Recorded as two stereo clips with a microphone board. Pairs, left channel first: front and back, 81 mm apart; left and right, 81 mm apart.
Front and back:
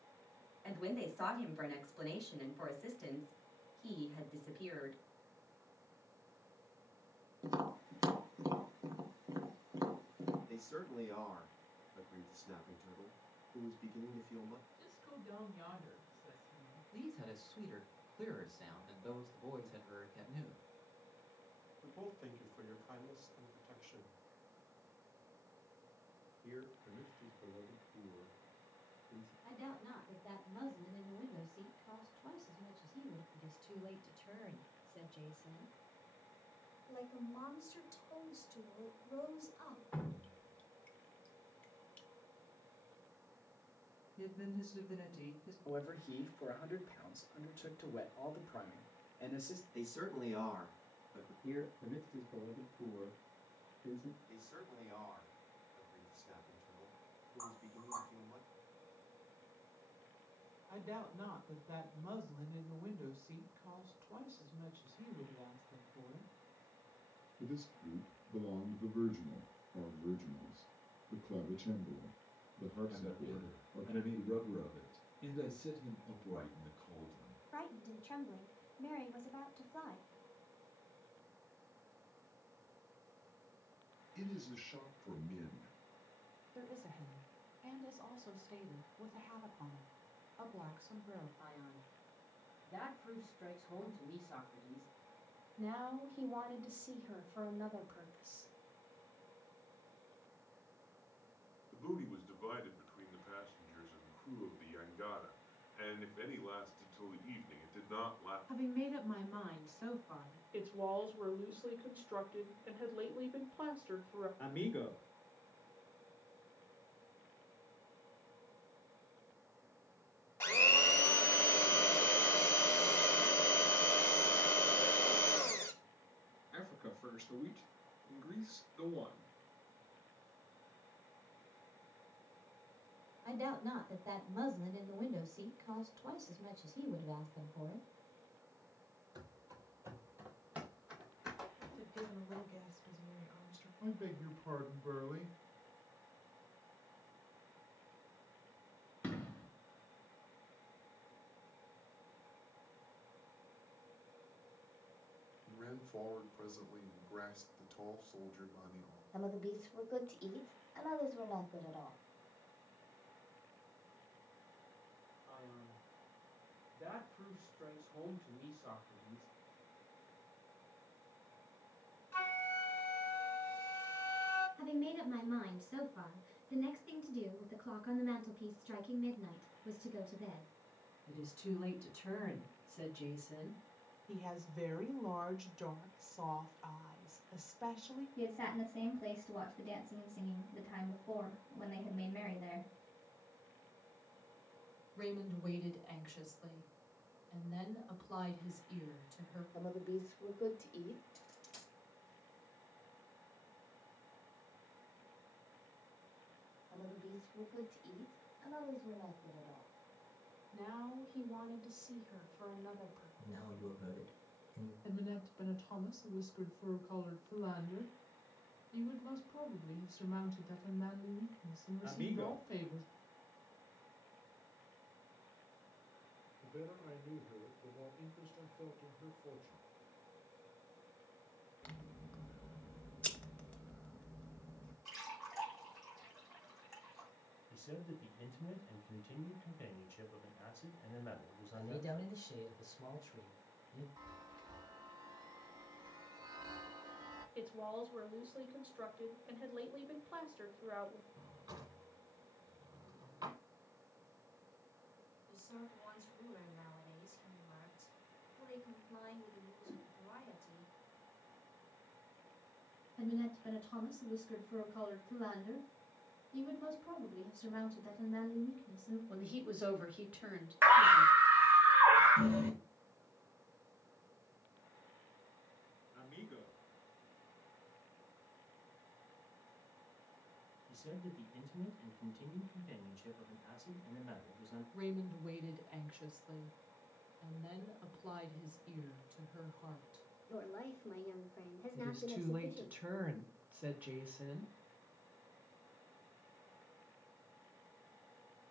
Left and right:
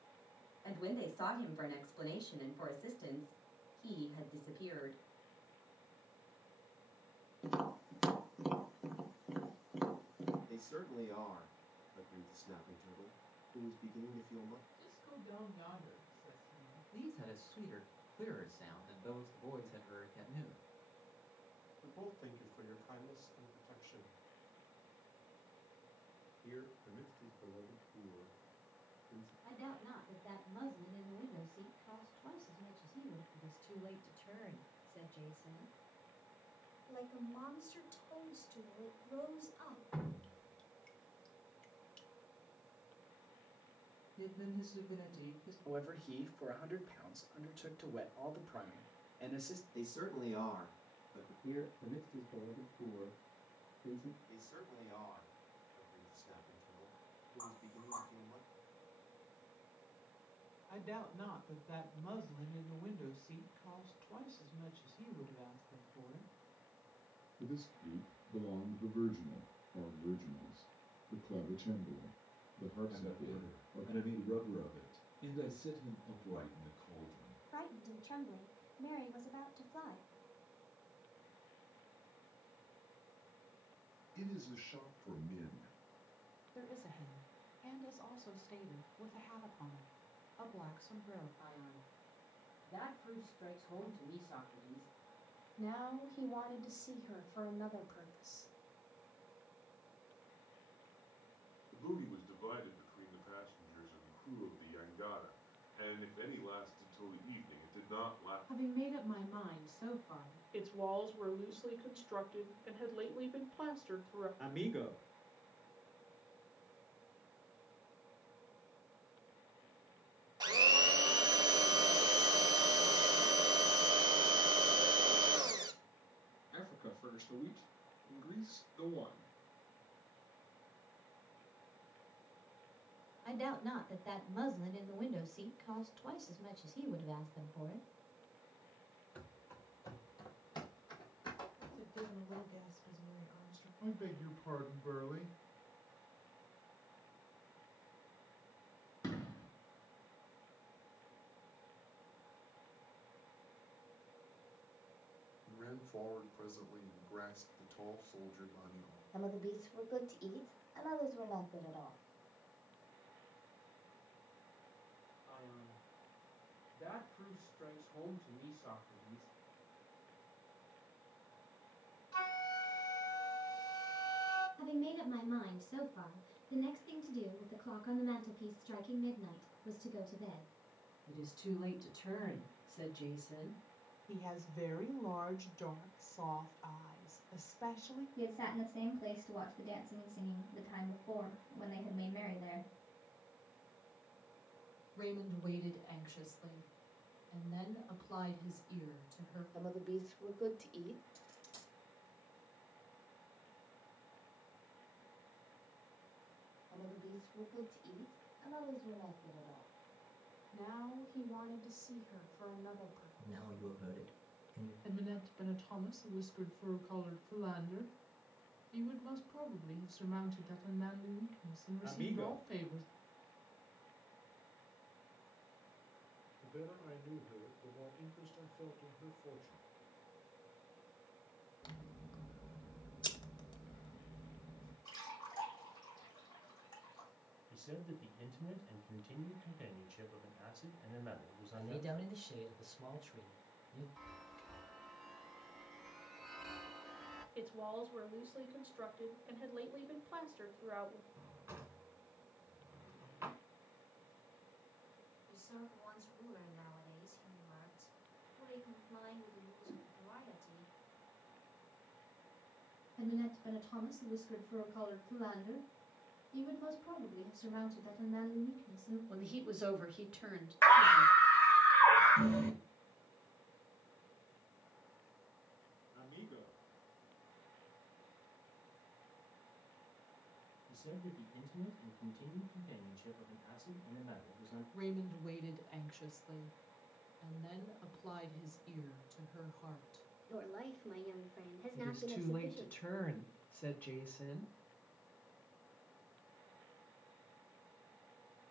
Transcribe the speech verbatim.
And when they sought him for an explanation and for assistance, he had disappeared. They certainly are, agreed the snapping turtle, who was beginning to feel much. Just go down yonder, says he. These had a sweeter, clearer sound than those the boys had heard at noon. We both thank you for your kindness and protection. Here, amidst his beloved poor, I doubt not that that muslin in the window seat cost twice as much as he would. It is too late to turn, said Jason. Like a monster toadstool, it rose up. Hidden his divinity. However, he, for a hundred pounds, undertook to wet all the priming and assist. They certainly are. But here, amidst his beloved poor, Vincent. They certainly are, agreed the snapping turtle, who was beginning to feel much. I doubt not that that muslin in the window seat cost twice as much as he would have asked them for it. To this group belonged the virginal, or virginals, the clever chamberlain, the harpsichord, and any rubber of it, and I set him upright in the cauldron. Frightened and trembling, Mary was about to fly. It is a shop for men. There is a hen, and as also stated, with a hat upon it. A black sombrero. Ion. That proof strikes home to me, Socrates. Now he wanted to see her for another purpose. The booty was divided between the passengers and the crew of the Jangada, and if any lasted till the evening, it did not last. Having made up my mind so far. Its walls were loosely constructed and had lately been plastered throughout. Amigo. Africa furnished the wheat, and Greece the wine. I doubt not that that muslin in the window seat cost twice as much as he would have asked them for it. Given a little gasp as Mary Armstrong. I beg your pardon, Burley. He ran forward presently and grasped the tall soldier by the arm. Some of the beasts were good to eat, and others were not good at all. Ion. That proof strikes home to me, Socrates. Having made up my mind so far, the next thing to do, with the clock on the mantelpiece striking midnight, was to go to bed. It is too late to turn, said Jason. He has very large, dark, soft eyes, especially... He had sat in the same place to watch the dancing and singing the time before, when they had made merry there. Raymond waited anxiously, and then applied his ear to her. Some of the beasts were good to eat. Some of the beasts were good to eat, and others were not good at all. Now he wanted to see her for another purpose. Now you have heard it. And Minette Benatomus, a whiskered fur-collared philander, he would most probably have surmounted that unmanly weakness and received Amigo. all favors. The better I knew her, the more interest I felt in her fortune. He said that the intimate and continued companionship of an acid and a metal was unnatural. I lay down in the shade of the small tree. You... Its walls were loosely constructed and had lately been plastered throughout. We serve one's ruler nowadays, he remarked, fully complying with the rules of propriety. And Minette Benatomus, the whiskered fur-collared philander, he would most probably have surmounted that unmanly weakness. And when the heat was over, he turned to her. Amigo. He said that the intimate and continued companionship of an acid and a metal was not... Raymond waited anxiously, and then applied his ear to her heart. Your life, my young friend, has not been sufficient. It is too late to turn, said Jason.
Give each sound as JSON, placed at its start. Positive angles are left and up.
{"t": 0.6, "sound": "a woman speaking", "azimuth_deg": 85, "distance_m": 3.0}
{"t": 7.4, "sound": "tapping", "azimuth_deg": 180, "distance_m": 0.6}
{"t": 10.5, "sound": "a man speaking", "azimuth_deg": 90, "distance_m": 3.5}
{"t": 14.7, "sound": "a woman speaking", "azimuth_deg": 90, "distance_m": 4.0}
{"t": 16.9, "sound": "a man speaking", "azimuth_deg": 90, "distance_m": 0.9}
{"t": 21.8, "sound": "a man speaking", "azimuth_deg": 105, "distance_m": 1.7}
{"t": 26.4, "sound": "a man speaking", "azimuth_deg": 120, "distance_m": 1.7}
{"t": 29.4, "sound": "a woman speaking", "azimuth_deg": 80, "distance_m": 1.5}
{"t": 33.3, "sound": "a woman speaking", "azimuth_deg": 70, "distance_m": 1.0}
{"t": 36.9, "sound": "a woman speaking", "azimuth_deg": 40, "distance_m": 1.2}
{"t": 39.9, "sound": "dripping", "azimuth_deg": 35, "distance_m": 0.7}
{"t": 44.2, "sound": "a woman speaking", "azimuth_deg": 75, "distance_m": 2.5}
{"t": 45.6, "sound": "a man speaking", "azimuth_deg": 10, "distance_m": 0.9}
{"t": 49.7, "sound": "a man speaking", "azimuth_deg": 90, "distance_m": 3.0}
{"t": 51.4, "sound": "a man speaking", "azimuth_deg": 95, "distance_m": 2.5}
{"t": 54.3, "sound": "a man speaking", "azimuth_deg": 100, "distance_m": 3.0}
{"t": 57.4, "sound": "knocking", "azimuth_deg": 90, "distance_m": 2.0}
{"t": 60.7, "sound": "a woman speaking", "azimuth_deg": 150, "distance_m": 1.7}
{"t": 67.4, "sound": "a man speaking", "azimuth_deg": 85, "distance_m": 3.0}
{"t": 72.9, "sound": "a man speaking", "azimuth_deg": 70, "distance_m": 3.0}
{"t": 77.5, "sound": "a woman speaking", "azimuth_deg": 70, "distance_m": 2.0}
{"t": 84.2, "sound": "a man speaking", "azimuth_deg": 85, "distance_m": 1.6}
{"t": 86.5, "sound": "a woman speaking", "azimuth_deg": 140, "distance_m": 1.0}
{"t": 91.4, "sound": "a man speaking", "azimuth_deg": 75, "distance_m": 2.5}
{"t": 95.6, "sound": "a woman speaking", "azimuth_deg": 115, "distance_m": 1.8}
{"t": 101.7, "sound": "a man speaking", "azimuth_deg": 80, "distance_m": 3.5}
{"t": 108.5, "sound": "a woman speaking", "azimuth_deg": 85, "distance_m": 3.5}
{"t": 110.5, "sound": "a woman speaking", "azimuth_deg": -150, "distance_m": 1.0}
{"t": 114.4, "sound": "a man speaking", "azimuth_deg": -10, "distance_m": 0.9}
{"t": 120.4, "sound": "a blender", "azimuth_deg": -60, "distance_m": 0.5}
{"t": 126.5, "sound": "a man speaking", "azimuth_deg": 85, "distance_m": 3.5}
{"t": 133.2, "sound": "a woman speaking", "azimuth_deg": 175, "distance_m": 1.3}
{"t": 139.2, "sound": "running footsteps", "azimuth_deg": 160, "distance_m": 0.7}
{"t": 141.6, "sound": "a woman speaking", "azimuth_deg": 90, "distance_m": 3.5}
{"t": 143.8, "sound": "a man speaking", "azimuth_deg": 125, "distance_m": 1.3}
{"t": 149.0, "sound": "an explosion", "azimuth_deg": 60, "distance_m": 1.3}
{"t": 155.5, "sound": "a man speaking", "azimuth_deg": 65, "distance_m": 1.3}
{"t": 159.1, "sound": "a woman speaking", "azimuth_deg": 75, "distance_m": 2.0}
{"t": 165.3, "sound": "a man speaking", "azimuth_deg": 120, "distance_m": 1.4}
{"t": 172.1, "sound": "a flute", "azimuth_deg": 60, "distance_m": 0.6}
{"t": 174.6, "sound": "a woman speaking", "azimuth_deg": 105, "distance_m": 3.5}
{"t": 181.1, "sound": "a woman speaking", "azimuth_deg": 75, "distance_m": 3.0}
{"t": 184.1, "sound": "a woman speaking", "azimuth_deg": 100, "distance_m": 1.2}
{"t": 188.2, "sound": "a woman speaking", "azimuth_deg": 65, "distance_m": 2.5}
{"t": 194.9, "sound": "a woman speaking", "azimuth_deg": 85, "distance_m": 2.5}
{"t": 199.5, "sound": "a woman speaking", "azimuth_deg": 0, "distance_m": 1.0}
{"t": 201.2, "sound": "a dropped coin", "azimuth_deg": 85, "distance_m": 2.5}
{"t": 206.7, "sound": "a woman speaking", "azimuth_deg": 95, "distance_m": 2.5}
{"t": 210.5, "sound": "a woman speaking", "azimuth_deg": 100, "distance_m": 1.8}
{"t": 213.2, "sound": "a man speaking", "azimuth_deg": -25, "distance_m": 1.6}
{"t": 214.8, "sound": "a woman speaking", "azimuth_deg": 5, "distance_m": 1.4}
{"t": 221.8, "sound": "a man speaking", "azimuth_deg": 140, "distance_m": 1.5}
{"t": 226.4, "sound": "a man speaking", "azimuth_deg": -175, "distance_m": 1.4}
{"t": 231.6, "sound": "scissors", "azimuth_deg": 70, "distance_m": 0.6}
{"t": 234.8, "sound": "a splash", "azimuth_deg": 90, "distance_m": 2.5}
{"t": 237.5, "sound": "a man speaking", "azimuth_deg": -25, "distance_m": 1.4}
{"t": 241.5, "sound": "a man speaking", "azimuth_deg": -5, "distance_m": 1.1}
{"t": 244.0, "sound": "a chime", "azimuth_deg": 180, "distance_m": 0.8}
{"t": 247.3, "sound": "a woman speaking", "azimuth_deg": -135, "distance_m": 1.0}
{"t": 251.2, "sound": "a drawer", "azimuth_deg": -150, "distance_m": 1.1}
{"t": 255.3, "sound": "a woman speaking", "azimuth_deg": 45, "distance_m": 1.8}
{"t": 259.6, "sound": "a whoosh", "azimuth_deg": 80, "distance_m": 2.0}
{"t": 263.0, "sound": "a woman speaking", "azimuth_deg": 65, "distance_m": 2.0}
{"t": 269.1, "sound": "a woman speaking", "azimuth_deg": -150, "distance_m": 1.3}
{"t": 270.6, "sound": "a scream", "azimuth_deg": 135, "distance_m": 1.0}
{"t": 275.9, "sound": "a man speaking", "azimuth_deg": 80, "distance_m": 3.5}
{"t": 280.7, "sound": "a man speaking", "azimuth_deg": 95, "distance_m": 3.0}
{"t": 284.7, "sound": "a woman speaking", "azimuth_deg": 165, "distance_m": 0.9}
{"t": 290.3, "sound": "a woman speaking", "azimuth_deg": 10, "distance_m": 1.0}
{"t": 291.7, "sound": "a woman speaking", "azimuth_deg": 135, "distance_m": 1.0}